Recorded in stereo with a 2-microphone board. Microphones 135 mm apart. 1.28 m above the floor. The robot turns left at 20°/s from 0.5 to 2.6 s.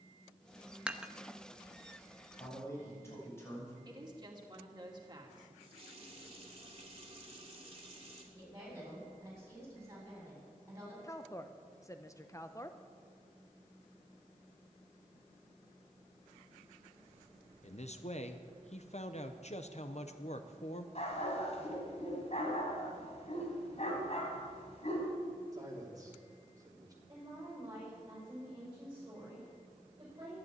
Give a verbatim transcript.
It is just one of those facts. Calthorpe, said Mister Calthorpe. In this way, he found out just how much work for Silence, said Whisper. In modern life, as in the ancient story, the plane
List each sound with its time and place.
0.9 s dishes clattering: 5° right (ahead or behind), 0.7 m
2.4 s a man speaking: 15° left (ahead or behind), 7.5 m; by 3.8 s 20° left (ahead or behind), 7.5 m
3.9 s a woman speaking: 30° right (ahead or behind), 2.5 m
5.6 s a running tap: 45° right (ahead or behind), 2 m
8.3 s a woman speaking: 20° right (ahead or behind), 7.5 m
11.0 s a woman speaking: 20° left (ahead or behind), 0.6 m
17.6 s a man speaking: 50° left (ahead or behind), 0.8 m
20.9 s a dog barking: 50° left (ahead or behind), 2.5 m
25.5 s a man speaking: 25° right (ahead or behind), 3 m
27.1 s a woman speaking: 25° right (ahead or behind), 6 m